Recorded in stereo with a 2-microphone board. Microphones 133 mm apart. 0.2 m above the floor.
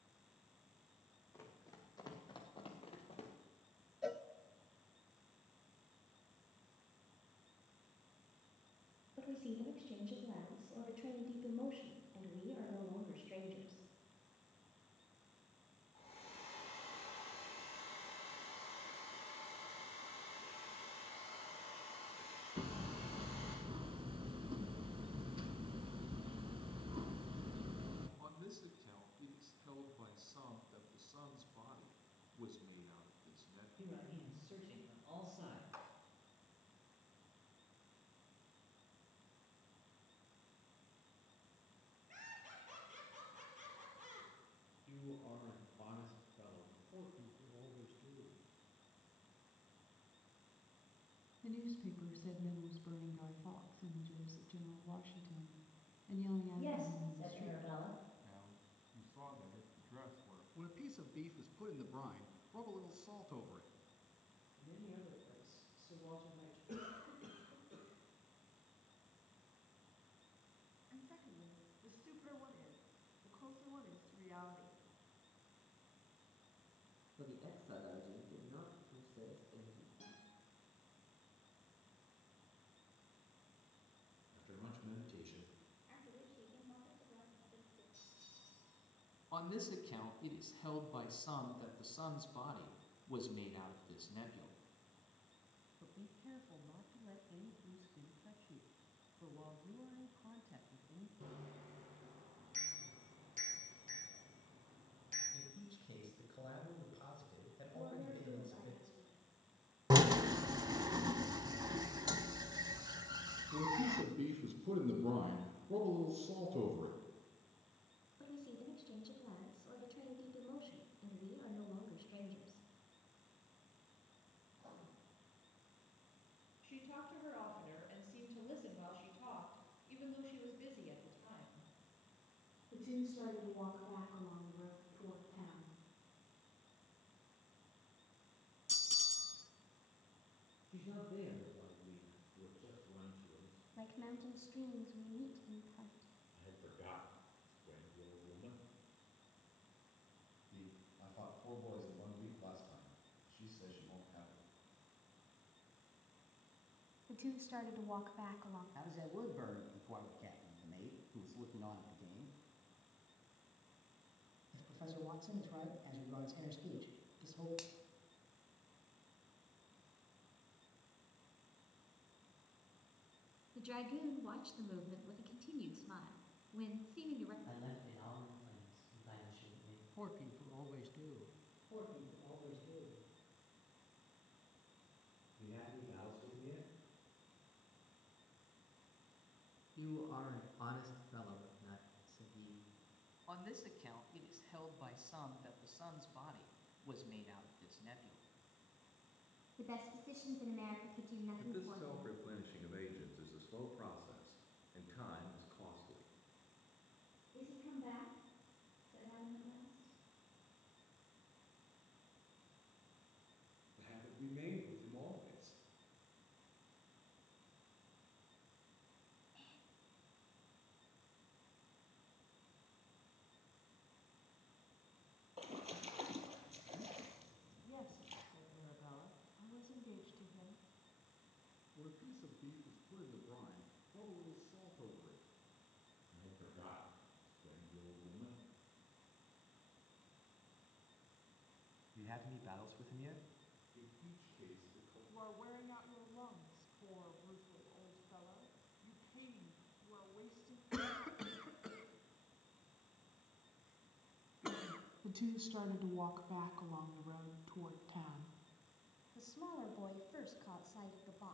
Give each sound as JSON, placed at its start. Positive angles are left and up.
{"t": 1.3, "sound": "running footsteps", "side_deg": 20, "distance_m": 3.0}
{"t": 4.0, "sound": "a cowbell", "side_deg": -5, "distance_m": 0.6}
{"t": 9.2, "sound": "a woman speaking", "side_deg": -5, "distance_m": 4.0}
{"t": 15.9, "sound": "a hair dryer", "side_deg": 45, "distance_m": 3.5}
{"t": 22.6, "sound": "hammering", "side_deg": -45, "distance_m": 0.8}
{"t": 28.2, "sound": "a man speaking", "side_deg": -35, "distance_m": 1.6}
{"t": 33.8, "sound": "a man speaking", "side_deg": -65, "distance_m": 5.5}
{"t": 35.7, "sound": "a clap", "side_deg": -20, "distance_m": 2.0}
{"t": 42.1, "sound": "laughter", "side_deg": -70, "distance_m": 5.5}
{"t": 44.9, "sound": "a man speaking", "side_deg": 60, "distance_m": 4.5}
{"t": 46.9, "sound": "a man speaking", "side_deg": -65, "distance_m": 3.5}
{"t": 51.4, "sound": "a woman speaking", "side_deg": 10, "distance_m": 1.7}
{"t": 56.6, "sound": "a woman speaking", "side_deg": 70, "distance_m": 6.0}
{"t": 58.2, "sound": "a man speaking", "side_deg": -10, "distance_m": 1.6}
{"t": 60.5, "sound": "a man speaking", "side_deg": -5, "distance_m": 1.3}
{"t": 64.6, "sound": "a woman speaking", "side_deg": 60, "distance_m": 8.0}
{"t": 66.7, "sound": "a cough", "side_deg": -75, "distance_m": 5.5}
{"t": 70.9, "sound": "a woman speaking", "side_deg": -10, "distance_m": 1.9}
{"t": 77.2, "sound": "a man speaking", "side_deg": -50, "distance_m": 2.0}
{"t": 80.0, "sound": "a guitar", "side_deg": 55, "distance_m": 8.5}
{"t": 84.3, "sound": "a man speaking", "side_deg": -50, "distance_m": 3.5}
{"t": 85.9, "sound": "a woman speaking", "side_deg": 5, "distance_m": 5.0}
{"t": 87.9, "sound": "a bell", "side_deg": 55, "distance_m": 8.0}
{"t": 89.3, "sound": "a man speaking", "side_deg": 40, "distance_m": 1.6}
{"t": 95.8, "sound": "a woman speaking", "side_deg": -20, "distance_m": 1.1}
{"t": 101.2, "sound": "a bicycle bell", "side_deg": -75, "distance_m": 4.0}
{"t": 105.3, "sound": "a man speaking", "side_deg": 35, "distance_m": 3.5}
{"t": 107.7, "sound": "a woman speaking", "side_deg": -70, "distance_m": 8.0}
{"t": 109.9, "sound": "a drill", "side_deg": -30, "distance_m": 0.6}
{"t": 113.5, "sound": "a man speaking", "side_deg": -55, "distance_m": 3.0}
{"t": 118.2, "sound": "a woman speaking", "side_deg": 35, "distance_m": 2.5}
{"t": 124.6, "sound": "writing", "side_deg": -30, "distance_m": 5.5}
{"t": 126.6, "sound": "a woman speaking", "side_deg": 70, "distance_m": 4.0}
{"t": 132.7, "sound": "a woman speaking", "side_deg": 65, "distance_m": 5.5}
{"t": 138.7, "sound": "a bell", "side_deg": 55, "distance_m": 0.7}
{"t": 140.7, "sound": "a man speaking", "side_deg": 55, "distance_m": 4.0}
{"t": 143.8, "sound": "a woman speaking", "side_deg": 20, "distance_m": 1.0}
{"t": 146.3, "sound": "a man speaking", "side_deg": 75, "distance_m": 4.5}
{"t": 150.5, "sound": "a man speaking", "side_deg": 80, "distance_m": 6.0}
{"t": 157.1, "sound": "a woman speaking", "side_deg": -15, "distance_m": 1.1}
{"t": 158.8, "sound": "a man speaking", "side_deg": -25, "distance_m": 1.3}
{"t": 164.5, "sound": "a man speaking", "side_deg": -35, "distance_m": 2.0}
{"t": 167.6, "sound": "a finger snap", "side_deg": -5, "distance_m": 1.0}
{"t": 173.6, "sound": "a woman speaking", "side_deg": -5, "distance_m": 2.0}
{"t": 177.4, "sound": "a man speaking", "side_deg": 30, "distance_m": 8.5}
{"t": 180.0, "sound": "a man speaking", "side_deg": 0, "distance_m": 1.4}
{"t": 181.7, "sound": "a man speaking", "side_deg": 55, "distance_m": 7.0}
{"t": 185.4, "sound": "a man speaking", "side_deg": 70, "distance_m": 5.0}
{"t": 189.8, "sound": "a man speaking", "side_deg": 30, "distance_m": 2.5}
{"t": 193.3, "sound": "a man speaking", "side_deg": -10, "distance_m": 1.2}
{"t": 199.6, "sound": "a woman speaking", "side_deg": -20, "distance_m": 1.5}
{"t": 201.4, "sound": "a man speaking", "side_deg": 15, "distance_m": 3.0}
{"t": 207.3, "sound": "a woman speaking", "side_deg": 50, "distance_m": 5.5}
{"t": 213.8, "sound": "a man speaking", "side_deg": -60, "distance_m": 4.0}
{"t": 219.3, "sound": "whispering", "side_deg": 5, "distance_m": 1.7}
{"t": 225.4, "sound": "a splash", "side_deg": -55, "distance_m": 1.3}
{"t": 227.6, "sound": "a woman speaking", "side_deg": 40, "distance_m": 1.5}
{"t": 231.8, "sound": "a man speaking", "side_deg": 20, "distance_m": 2.5}
{"t": 236.1, "sound": "a man speaking", "side_deg": -45, "distance_m": 3.0}
{"t": 241.9, "sound": "a man speaking", "side_deg": -15, "distance_m": 1.0}
{"t": 243.7, "sound": "a man speaking", "side_deg": -60, "distance_m": 6.0}
{"t": 245.1, "sound": "a woman speaking", "side_deg": 30, "distance_m": 1.4}
{"t": 250.7, "sound": "a cough", "side_deg": -5, "distance_m": 1.3}
{"t": 255.0, "sound": "a woman speaking", "side_deg": -40, "distance_m": 1.3}
{"t": 259.1, "sound": "a woman speaking", "side_deg": 30, "distance_m": 1.4}